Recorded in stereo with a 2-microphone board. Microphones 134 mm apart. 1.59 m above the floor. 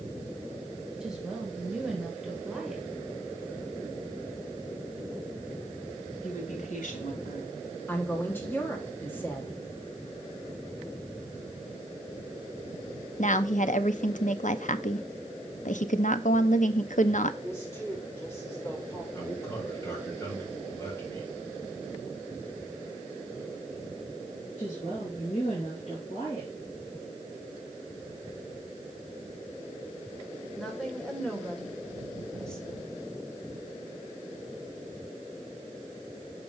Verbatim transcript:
Just well knew enough to fly it. He would be patient with her. I'm going to Europe, he said. Now he had everything to make life happy. But he could not go on living. He could not. I will contact Doctor Duncan. Glad to meet you. Just well you knew enough to fly it. Nothing and nobody.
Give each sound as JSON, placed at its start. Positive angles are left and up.
{"t": 1.0, "sound": "a woman speaking", "side_deg": -5, "distance_m": 2.0}
{"t": 6.2, "sound": "a woman speaking", "side_deg": 85, "distance_m": 3.0}
{"t": 7.9, "sound": "a woman speaking", "side_deg": 15, "distance_m": 1.2}
{"t": 13.2, "sound": "a woman speaking", "side_deg": 70, "distance_m": 0.6}
{"t": 17.4, "sound": "a woman speaking", "side_deg": 20, "distance_m": 6.0}
{"t": 19.1, "sound": "a man speaking", "side_deg": 20, "distance_m": 6.0}
{"t": 24.6, "sound": "a woman speaking", "side_deg": 50, "distance_m": 3.0}
{"t": 30.6, "sound": "a woman speaking", "side_deg": 5, "distance_m": 2.5}